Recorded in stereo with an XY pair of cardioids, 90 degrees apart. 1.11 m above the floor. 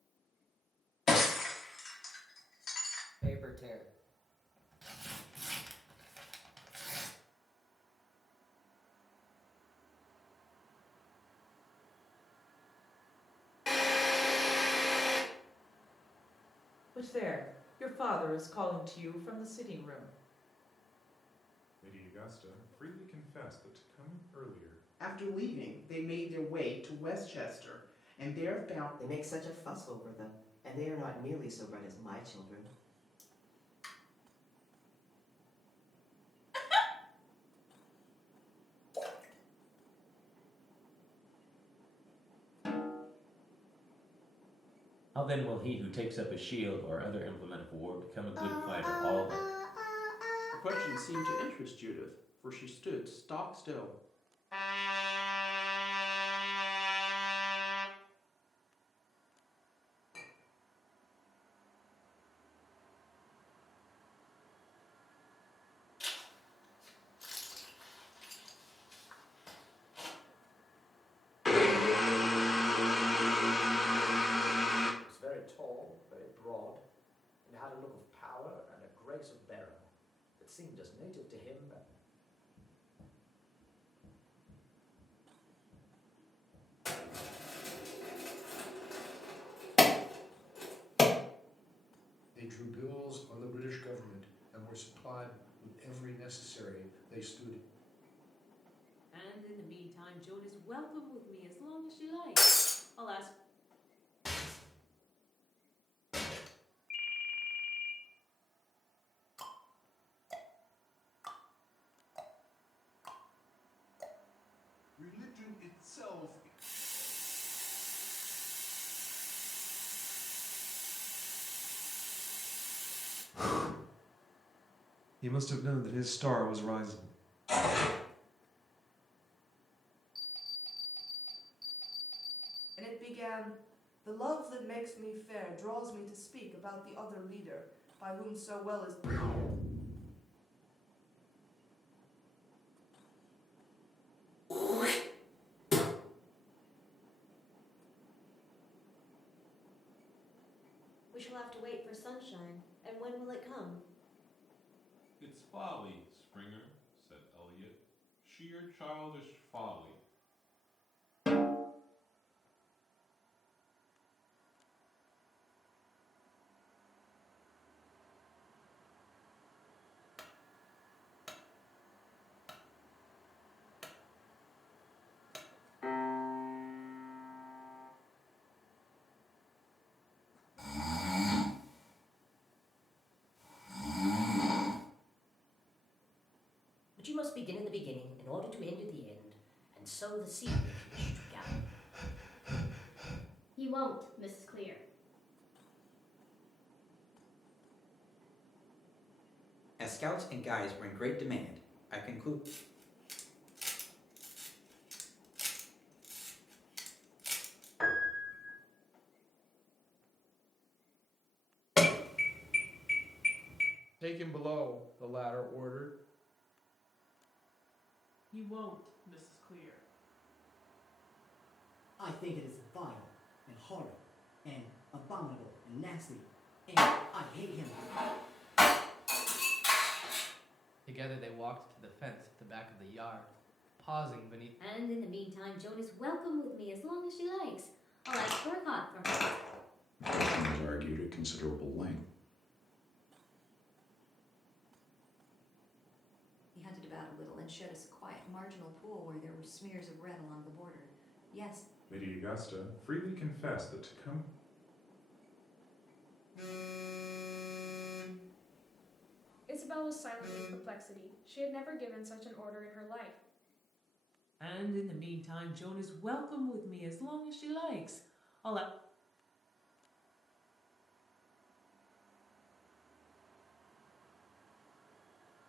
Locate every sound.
1.1 s breaking glass: 65° left, 0.8 m
3.2 s tearing paper: 20° right, 0.5 m
13.7 s a drill: 35° left, 0.8 m
16.9 s a woman speaking: 40° left, 0.8 m
21.8 s a man speaking: 35° left, 0.8 m
25.0 s a woman speaking: 65° left, 0.6 m
29.0 s a man speaking: 45° left, 0.9 m
33.2 s a pop: 25° left, 0.9 m
36.5 s a giggle: 30° left, 1.1 m
38.9 s a splash: 25° left, 0.7 m
42.6 s a snare drum: 20° left, 0.9 m
45.1 s a man speaking: 20° right, 0.5 m
48.4 s singing: 45° left, 0.5 m
50.5 s a woman speaking: 50° left, 0.6 m
54.5 s a trumpet: 5° left, 0.8 m
60.1 s a clink: 40° left, 0.7 m
66.0 s a zipper: 30° left, 0.8 m
71.5 s a blender: 40° left, 0.7 m
75.0 s a man speaking: 40° left, 0.9 m
81.9 s tapping: 50° left, 1.0 m
86.8 s keys jangling: 60° left, 1.0 m
89.8 s an alarm: 30° left, 0.6 m
92.3 s a man speaking: 25° left, 0.8 m
99.1 s a woman speaking: 45° left, 0.7 m
102.4 s breaking glass: 65° left, 1.1 m
104.2 s a rattle: 40° left, 0.9 m
106.9 s a ringtone: 30° left, 0.7 m
109.4 s ticking: 10° right, 0.5 m
115.0 s a man speaking: 65° left, 0.8 m
116.6 s a running tap: 15° right, 0.6 m
123.3 s breathing: 30° left, 1.1 m
125.2 s a man speaking: 15° right, 0.6 m
127.5 s tearing paper: 65° left, 1.1 m
130.2 s an alarm clock: 20° left, 0.8 m
132.8 s a woman speaking: 15° left, 0.8 m
139.0 s an explosion: 45° left, 0.7 m
144.5 s throat clearing: 50° left, 0.7 m
151.1 s a woman speaking: 30° left, 0.8 m
155.2 s a man speaking: 30° left, 1.1 m
161.3 s a snare drum: 20° left, 0.7 m
170.2 s a clunk: straight ahead, 0.6 m
175.8 s a piano: 45° left, 0.6 m
180.6 s snoring: 40° left, 0.9 m
187.0 s a man speaking: 30° left, 0.7 m
190.5 s breathing: 5° left, 0.6 m
193.6 s a woman speaking: 60° left, 0.6 m
199.8 s a man speaking: 30° left, 0.7 m
202.4 s a camera shutter: 5° right, 0.6 m
207.8 s a piano: 20° left, 0.9 m
211.8 s an alarm: 25° left, 0.7 m
214.0 s a woman speaking: 10° right, 0.5 m
218.3 s a woman speaking: 20° left, 1.1 m
222.0 s a man speaking: 50° left, 0.6 m
226.8 s dishes clattering: 60° left, 1.0 m
230.9 s a man speaking: 20° right, 0.5 m
234.6 s a woman speaking: 50° left, 0.7 m
238.1 s a crack: 35° left, 1.0 m
240.0 s a man speaking: 55° left, 0.6 m
246.6 s a woman speaking: 40° left, 0.8 m
251.9 s a man speaking: 55° left, 0.7 m
256.4 s a phone buzzing: 65° left, 0.6 m
259.5 s a woman speaking: 10° left, 0.7 m
264.4 s a woman speaking: straight ahead, 0.6 m